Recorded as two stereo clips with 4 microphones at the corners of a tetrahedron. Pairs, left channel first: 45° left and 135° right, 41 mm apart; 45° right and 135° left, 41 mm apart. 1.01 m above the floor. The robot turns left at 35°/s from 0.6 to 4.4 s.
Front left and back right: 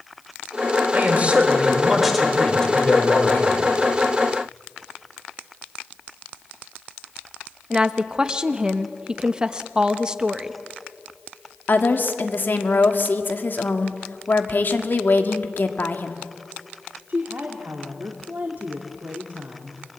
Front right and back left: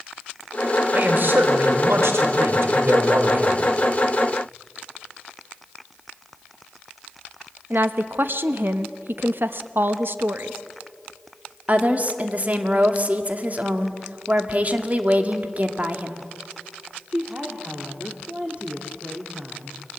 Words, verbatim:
I am certainly much too weak to be their warrior. And as they questioned him, he confessed all his story. Others, in the same row of seats as his own, were patiently waiting to get by him. He had, however, plenty of playtime.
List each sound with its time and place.
0.9 s a man speaking: 175° left, 3.5 m; by 3.7 s 80° left, 3.5 m
7.7 s a woman speaking: 155° left, 1.2 m
11.7 s a woman speaking: 80° left, 1.8 m
17.1 s a woman speaking: 170° right, 2 m